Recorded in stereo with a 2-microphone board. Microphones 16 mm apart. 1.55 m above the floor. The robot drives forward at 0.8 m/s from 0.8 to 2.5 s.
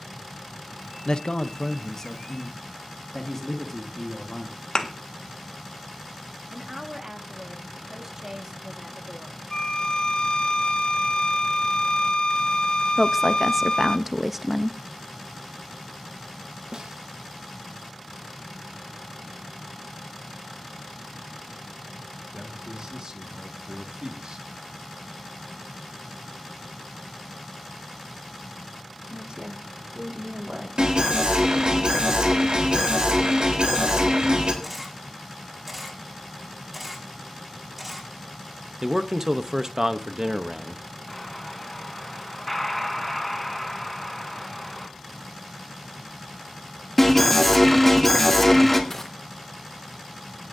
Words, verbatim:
Let God throne himself in, that his liberty be your life. An hour afterward, Postchaise was at the door. Folks like us are bound to waste money. That is the signal for a feast. Yeah. Food and blood. They worked until the first gong for dinner rang.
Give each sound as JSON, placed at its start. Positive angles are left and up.
{"t": 1.1, "sound": "a man speaking", "side_deg": 70, "distance_m": 0.5}
{"t": 4.8, "sound": "a thud", "side_deg": 55, "distance_m": 1.4}
{"t": 6.5, "sound": "a woman speaking", "side_deg": -30, "distance_m": 1.6}
{"t": 9.5, "sound": "a violin", "side_deg": 80, "distance_m": 0.5}
{"t": 13.0, "sound": "a woman speaking", "side_deg": -10, "distance_m": 0.6}
{"t": 16.7, "sound": "a snare drum", "side_deg": -70, "distance_m": 1.1}
{"t": 22.3, "sound": "a man speaking", "side_deg": -55, "distance_m": 1.7}
{"t": 29.1, "sound": "a woman speaking", "side_deg": -85, "distance_m": 1.9}
{"t": 30.8, "sound": "an alarm", "side_deg": -80, "distance_m": 3.5}
{"t": 34.6, "sound": "a camera shutter", "side_deg": -5, "distance_m": 4.5}
{"t": 38.8, "sound": "a man speaking", "side_deg": -35, "distance_m": 0.8}
{"t": 41.1, "sound": "an explosion", "side_deg": 10, "distance_m": 2.5}
{"t": 47.0, "sound": "an alarm", "side_deg": 10, "distance_m": 2.0}
{"t": 48.9, "sound": "crushing", "side_deg": 25, "distance_m": 1.3}